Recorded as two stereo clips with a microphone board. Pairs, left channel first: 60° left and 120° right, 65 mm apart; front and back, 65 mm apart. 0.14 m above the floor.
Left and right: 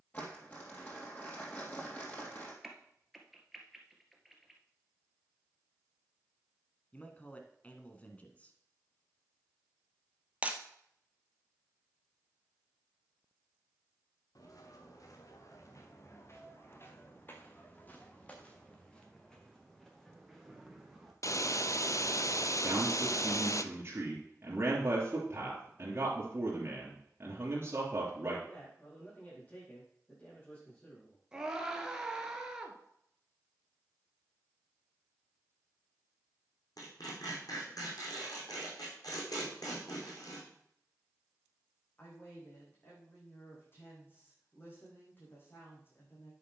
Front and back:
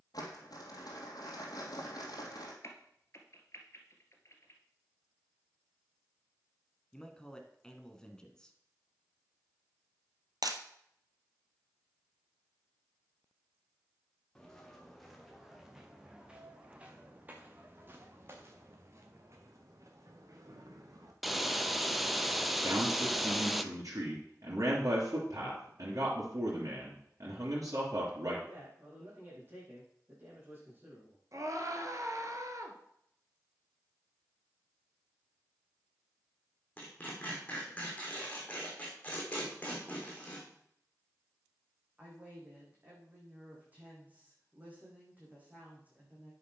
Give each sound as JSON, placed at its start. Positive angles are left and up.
{"t": 0.1, "sound": "crumpling", "azimuth_deg": -5, "distance_m": 3.0}
{"t": 2.6, "sound": "a crack", "azimuth_deg": -30, "distance_m": 1.7}
{"t": 6.9, "sound": "a man speaking", "azimuth_deg": 60, "distance_m": 1.4}
{"t": 10.4, "sound": "breaking glass", "azimuth_deg": 175, "distance_m": 1.1}
{"t": 14.3, "sound": "footsteps", "azimuth_deg": 80, "distance_m": 2.5}
{"t": 21.2, "sound": "a hiss", "azimuth_deg": 90, "distance_m": 0.6}
{"t": 22.6, "sound": "a man speaking", "azimuth_deg": -165, "distance_m": 3.0}
{"t": 28.5, "sound": "a man speaking", "azimuth_deg": 125, "distance_m": 6.0}
{"t": 31.3, "sound": "a scream", "azimuth_deg": 165, "distance_m": 2.0}
{"t": 36.8, "sound": "tearing paper", "azimuth_deg": 70, "distance_m": 4.5}
{"t": 42.0, "sound": "a woman speaking", "azimuth_deg": 115, "distance_m": 6.0}